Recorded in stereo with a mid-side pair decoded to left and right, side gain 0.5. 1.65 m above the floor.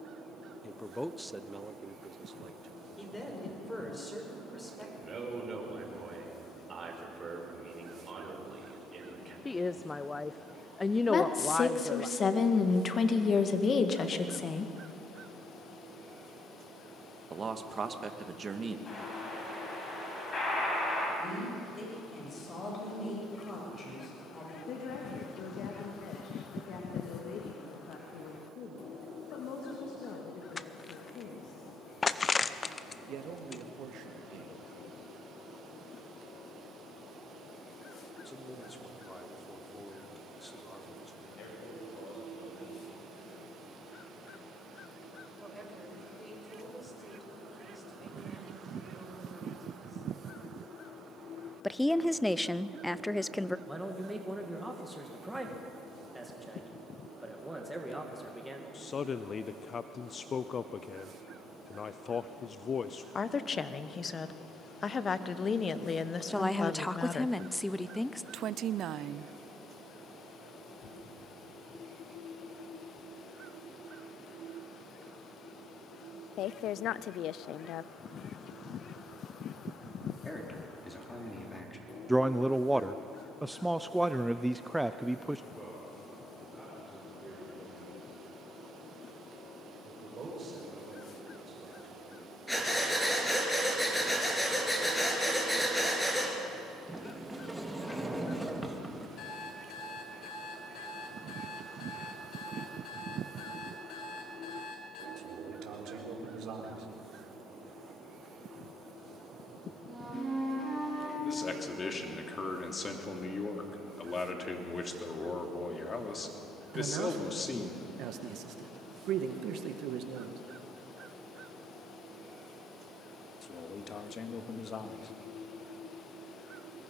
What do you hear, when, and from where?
0.6 s a man speaking: 15° left, 1.1 m; by 2.9 s 65° right, 1.4 m
3.0 s a man speaking: 10° left, 6 m
5.0 s a man speaking: 40° right, 6.5 m
9.4 s a woman speaking: 25° left, 0.6 m
11.1 s a woman speaking: 40° left, 2 m
17.3 s a man speaking: 35° right, 1.9 m
18.9 s an explosion: 40° left, 8.5 m
21.2 s a woman speaking: 35° left, 8.5 m
24.7 s a woman speaking: 65° left, 2.5 m
30.6 s crushing: 30° left, 0.8 m
33.1 s a man speaking: 70° right, 2 m
38.2 s a man speaking: 10° left, 3.5 m
41.2 s a man speaking: 65° left, 7 m
45.4 s a woman speaking: 10° right, 6.5 m
51.6 s a woman speaking: 10° left, 0.7 m
53.7 s a man speaking: 5° right, 2 m
58.7 s a man speaking: 40° left, 0.6 m
63.1 s a woman speaking: 35° left, 1.2 m
66.3 s a woman speaking: 10° left, 0.8 m
68.3 s a woman speaking: 60° right, 0.6 m
70.8 s tearing paper: 55° left, 4.5 m
76.4 s a woman speaking: 65° left, 0.5 m
80.2 s a man speaking: 15° left, 4.5 m
82.1 s a man speaking: 5° right, 0.6 m
85.5 s a man speaking: straight ahead, 6 m
89.8 s a man speaking: 40° right, 6.5 m
92.5 s breathing: 5° left, 5 m
96.9 s a sliding door: 10° right, 2.5 m
99.2 s an alarm clock: 65° left, 4 m
105.2 s a man speaking: 65° right, 4 m
109.9 s a flute: 15° right, 8.5 m
111.2 s a man speaking: 30° left, 3 m
116.7 s a man speaking: 70° right, 1.7 m
123.4 s a man speaking: 45° left, 1.8 m